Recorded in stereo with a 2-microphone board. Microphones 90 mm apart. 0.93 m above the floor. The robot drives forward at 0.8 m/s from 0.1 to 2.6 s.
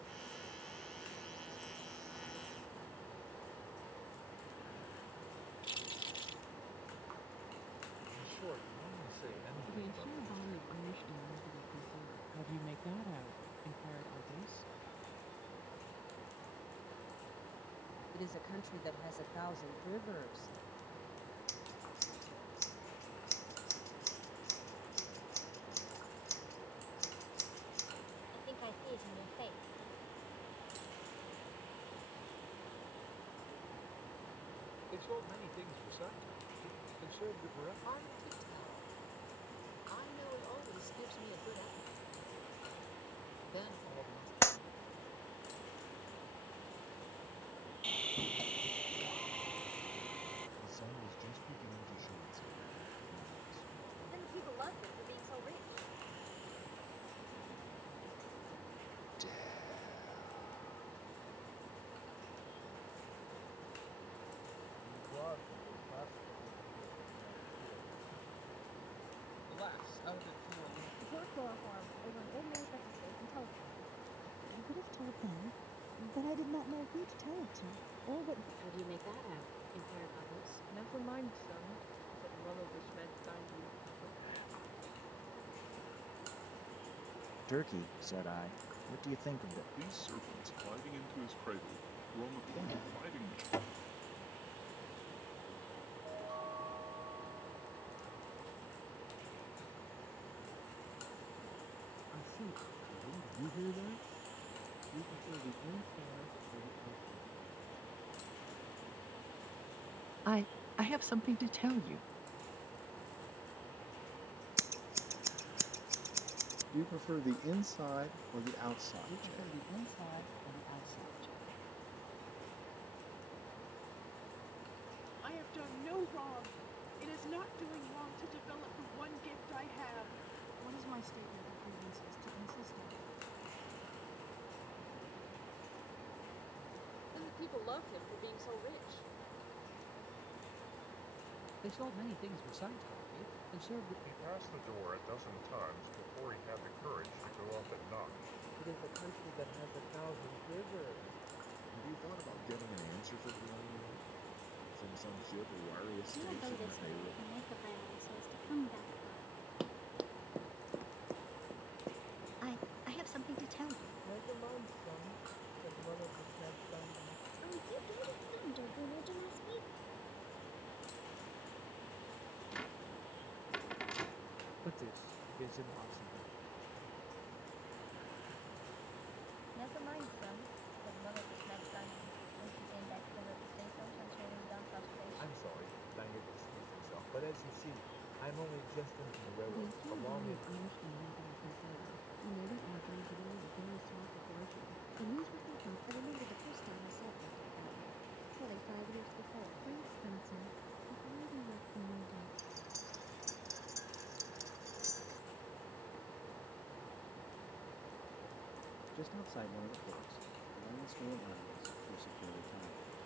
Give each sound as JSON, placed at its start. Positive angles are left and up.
{"t": 5.6, "sound": "keys jangling", "side_deg": 65}
{"t": 8.1, "sound": "a man speaking", "side_deg": -20}
{"t": 9.7, "sound": "a woman speaking", "side_deg": 75}
{"t": 12.3, "sound": "a woman speaking", "side_deg": 15}
{"t": 18.1, "sound": "a woman speaking", "side_deg": 45}
{"t": 21.5, "sound": "scissors", "side_deg": 35}
{"t": 28.3, "sound": "a woman speaking", "side_deg": 75}
{"t": 34.9, "sound": "a man speaking", "side_deg": -20}
{"t": 37.9, "sound": "a woman speaking", "side_deg": 70}
{"t": 44.4, "sound": "a clap", "side_deg": 30}
{"t": 47.8, "sound": "sawing", "side_deg": 10}
{"t": 50.6, "sound": "a man speaking", "side_deg": 45}
{"t": 54.1, "sound": "a woman speaking", "side_deg": -25}
{"t": 59.2, "sound": "whispering", "side_deg": 45}
{"t": 64.8, "sound": "a man speaking", "side_deg": 25}
{"t": 69.5, "sound": "a man speaking", "side_deg": 65}
{"t": 71.0, "sound": "a woman speaking", "side_deg": 30}
{"t": 72.5, "sound": "a clap", "side_deg": 30}
{"t": 74.5, "sound": "a woman speaking", "side_deg": -40}
{"t": 78.6, "sound": "a woman speaking", "side_deg": -15}
{"t": 80.7, "sound": "a woman speaking", "side_deg": 15}
{"t": 84.2, "sound": "breathing", "side_deg": 80}
{"t": 87.5, "sound": "a man speaking", "side_deg": 40}
{"t": 89.7, "sound": "a man speaking", "side_deg": -10}
{"t": 92.5, "sound": "a drawer", "side_deg": 30}
{"t": 96.0, "sound": "a chime", "side_deg": -60}
{"t": 102.1, "sound": "a man speaking", "side_deg": 25}
{"t": 104.9, "sound": "a man speaking", "side_deg": -20}
{"t": 110.2, "sound": "a woman speaking", "side_deg": -20}
{"t": 114.6, "sound": "scissors", "side_deg": -30}
{"t": 116.7, "sound": "a man speaking", "side_deg": -45}
{"t": 119.1, "sound": "a man speaking", "side_deg": 70}
{"t": 125.2, "sound": "a woman speaking", "side_deg": 10}
{"t": 130.6, "sound": "a woman speaking", "side_deg": -40}
{"t": 137.1, "sound": "a woman speaking", "side_deg": 55}
{"t": 141.6, "sound": "a man speaking", "side_deg": -5}
{"t": 144.1, "sound": "a man speaking", "side_deg": -40}
{"t": 148.6, "sound": "a woman speaking", "side_deg": 25}
{"t": 151.7, "sound": "a man speaking", "side_deg": 45}
{"t": 156.2, "sound": "a woman speaking", "side_deg": 20}
{"t": 159.6, "sound": "running footsteps", "side_deg": -10}
{"t": 162.4, "sound": "a woman speaking", "side_deg": -15}
{"t": 164.0, "sound": "a woman speaking", "side_deg": 50}
{"t": 167.4, "sound": "a woman speaking", "side_deg": 85}
{"t": 172.5, "sound": "a cupboard door", "side_deg": 10}
{"t": 174.6, "sound": "a man speaking", "side_deg": -30}
{"t": 179.6, "sound": "a woman speaking", "side_deg": -20}
{"t": 185.2, "sound": "a man speaking", "side_deg": 30}
{"t": 189.5, "sound": "a woman speaking", "side_deg": 50}
{"t": 195.9, "sound": "a woman speaking", "side_deg": -50}
{"t": 199.7, "sound": "a woman speaking", "side_deg": -30}
{"t": 202.4, "sound": "cutlery clinking", "side_deg": -40}
{"t": 208.9, "sound": "a man speaking", "side_deg": 60}